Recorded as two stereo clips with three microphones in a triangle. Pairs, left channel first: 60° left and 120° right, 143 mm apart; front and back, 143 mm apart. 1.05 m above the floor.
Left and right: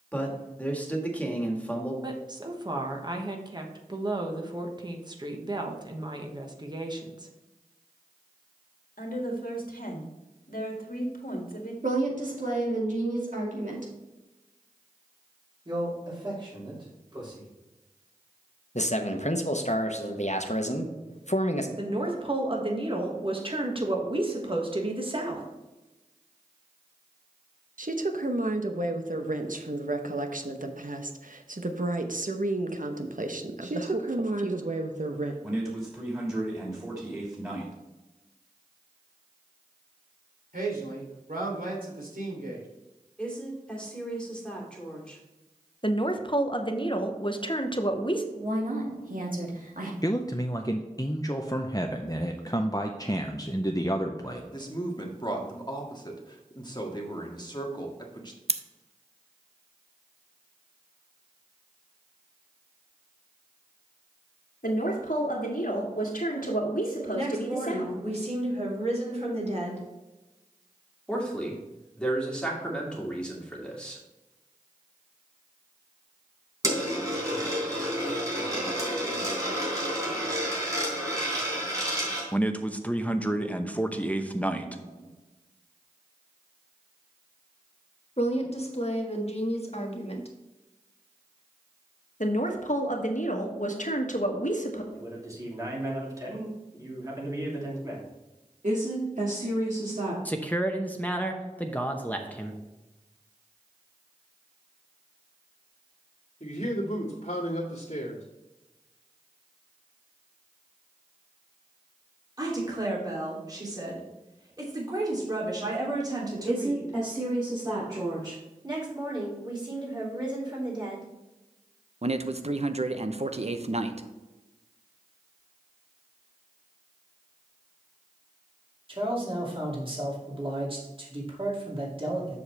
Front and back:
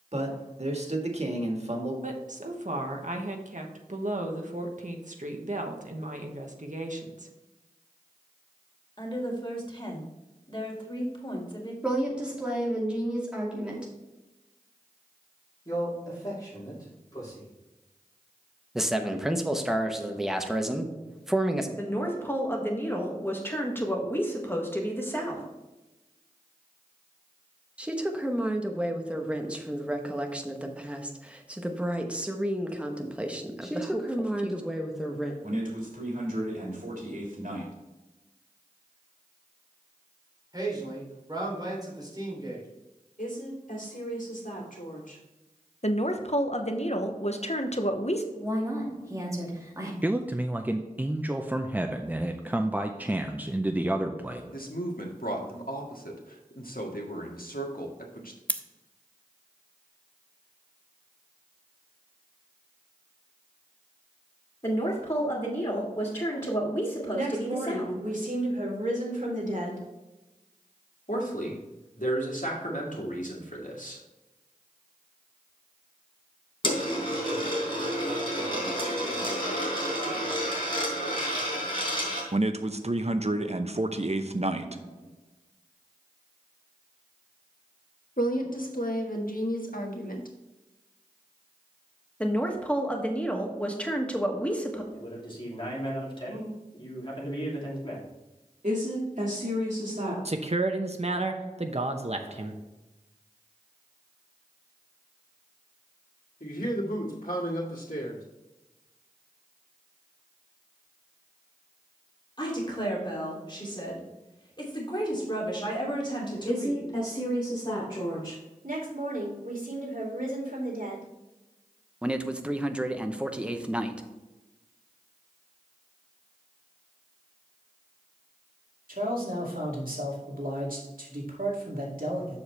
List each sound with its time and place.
0.1 s a man speaking: 140° left, 1.6 m
2.0 s a woman speaking: 175° right, 1.1 m
9.0 s a woman speaking: 55° left, 2 m
11.8 s a woman speaking: 95° right, 2.5 m
15.7 s a man speaking: 60° right, 4 m
18.8 s a man speaking: 95° left, 0.9 m
21.8 s a woman speaking: 75° right, 1.7 m
27.8 s a woman speaking: 100° right, 0.9 m
33.6 s a woman speaking: 95° right, 0.7 m
35.4 s a man speaking: 170° left, 3 m
40.5 s a man speaking: 115° right, 3 m
43.2 s a woman speaking: 25° right, 2.5 m
45.8 s a woman speaking: 15° left, 0.9 m
48.3 s a woman speaking: 115° right, 2.5 m
50.0 s a man speaking: 110° left, 0.5 m
54.5 s a woman speaking: straight ahead, 1.7 m
58.5 s scissors: 80° right, 0.5 m
64.6 s a woman speaking: 55° left, 1.8 m
67.1 s a woman speaking: 160° right, 2.5 m
71.1 s a man speaking: 25° right, 2.5 m
76.6 s a dropped coin: 55° right, 3.5 m
82.3 s a man speaking: 140° left, 0.7 m
88.2 s a woman speaking: 15° left, 1.5 m
92.2 s a woman speaking: 80° left, 1.3 m
94.9 s a man speaking: 55° right, 2.5 m
98.6 s a woman speaking: 150° right, 1.9 m
100.2 s a man speaking: 140° left, 0.8 m
106.4 s a man speaking: 20° left, 2 m
112.4 s a woman speaking: 55° right, 3 m
116.5 s a woman speaking: 55° right, 3 m
118.6 s a woman speaking: 175° right, 3.5 m
122.0 s a man speaking: 100° right, 0.7 m
128.9 s a man speaking: 170° right, 2.5 m